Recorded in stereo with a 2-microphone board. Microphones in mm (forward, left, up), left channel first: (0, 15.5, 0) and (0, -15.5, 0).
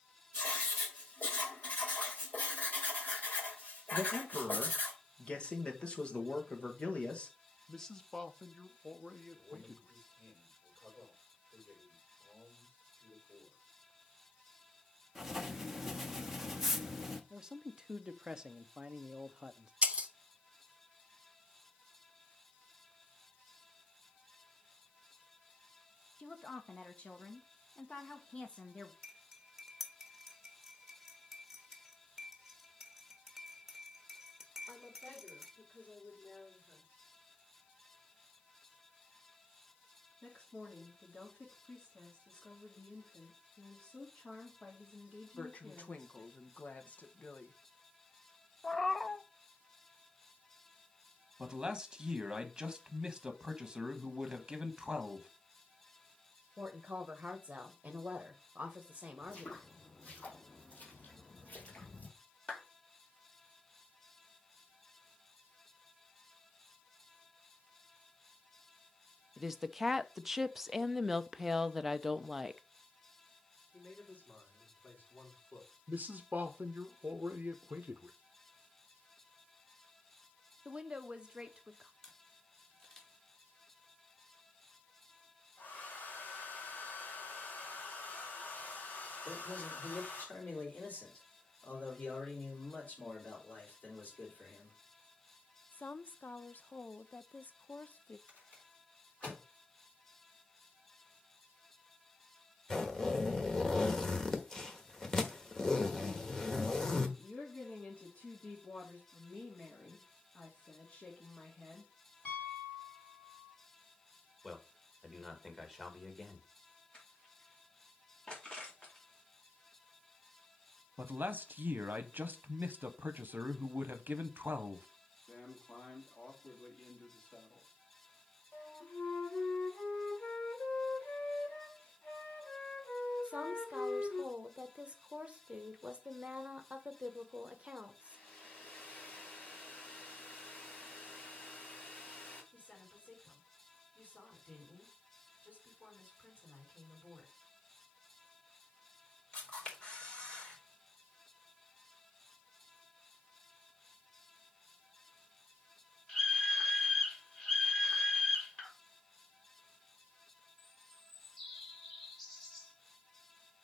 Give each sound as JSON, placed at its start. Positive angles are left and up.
{"t": 0.3, "sound": "writing", "side_deg": 60, "distance_m": 2.5}
{"t": 3.9, "sound": "a man speaking", "side_deg": 35, "distance_m": 1.7}
{"t": 7.7, "sound": "a man speaking", "side_deg": 20, "distance_m": 0.8}
{"t": 9.3, "sound": "a man speaking", "side_deg": 55, "distance_m": 4.0}
{"t": 15.2, "sound": "writing", "side_deg": -10, "distance_m": 0.9}
{"t": 17.3, "sound": "a man speaking", "side_deg": -20, "distance_m": 0.7}
{"t": 19.8, "sound": "breaking glass", "side_deg": -45, "distance_m": 0.7}
{"t": 26.2, "sound": "a woman speaking", "side_deg": 35, "distance_m": 0.9}
{"t": 29.0, "sound": "cutlery clinking", "side_deg": -5, "distance_m": 1.2}
{"t": 34.7, "sound": "a woman speaking", "side_deg": 60, "distance_m": 3.5}
{"t": 40.2, "sound": "a woman speaking", "side_deg": 35, "distance_m": 2.5}
{"t": 45.3, "sound": "a woman speaking", "side_deg": 50, "distance_m": 1.2}
{"t": 48.6, "sound": "a cat meowing", "side_deg": 5, "distance_m": 0.5}
{"t": 51.4, "sound": "a man speaking", "side_deg": -20, "distance_m": 1.2}
{"t": 56.6, "sound": "a woman speaking", "side_deg": -45, "distance_m": 1.1}
{"t": 59.2, "sound": "footsteps", "side_deg": 40, "distance_m": 4.0}
{"t": 62.5, "sound": "a clap", "side_deg": 35, "distance_m": 3.5}
{"t": 69.4, "sound": "a woman speaking", "side_deg": -10, "distance_m": 0.5}
{"t": 73.7, "sound": "a man speaking", "side_deg": 60, "distance_m": 3.0}
{"t": 75.9, "sound": "a man speaking", "side_deg": -50, "distance_m": 0.7}
{"t": 80.7, "sound": "a woman speaking", "side_deg": -30, "distance_m": 0.8}
{"t": 82.0, "sound": "a camera shutter", "side_deg": 20, "distance_m": 2.0}
{"t": 85.6, "sound": "a hair dryer", "side_deg": 65, "distance_m": 2.0}
{"t": 89.2, "sound": "a man speaking", "side_deg": 55, "distance_m": 3.5}
{"t": 95.7, "sound": "a woman speaking", "side_deg": 60, "distance_m": 0.6}
{"t": 98.3, "sound": "a rattle", "side_deg": 50, "distance_m": 4.0}
{"t": 102.7, "sound": "a zipper", "side_deg": 15, "distance_m": 1.2}
{"t": 107.2, "sound": "a woman speaking", "side_deg": 35, "distance_m": 2.0}
{"t": 112.2, "sound": "a piano", "side_deg": 40, "distance_m": 3.5}
{"t": 114.4, "sound": "a man speaking", "side_deg": 10, "distance_m": 2.0}
{"t": 116.9, "sound": "crushing", "side_deg": 35, "distance_m": 3.0}
{"t": 121.0, "sound": "a man speaking", "side_deg": -70, "distance_m": 0.8}
{"t": 125.3, "sound": "a man speaking", "side_deg": 40, "distance_m": 3.0}
{"t": 128.5, "sound": "a flute", "side_deg": 75, "distance_m": 1.8}
{"t": 133.2, "sound": "a woman speaking", "side_deg": -40, "distance_m": 1.0}
{"t": 138.0, "sound": "a hair dryer", "side_deg": 50, "distance_m": 3.5}
{"t": 142.5, "sound": "a woman speaking", "side_deg": 50, "distance_m": 4.5}
{"t": 149.3, "sound": "a camera shutter", "side_deg": 35, "distance_m": 2.5}
{"t": 156.1, "sound": "a scream", "side_deg": 20, "distance_m": 3.0}
{"t": 160.6, "sound": "a bird", "side_deg": 5, "distance_m": 1.4}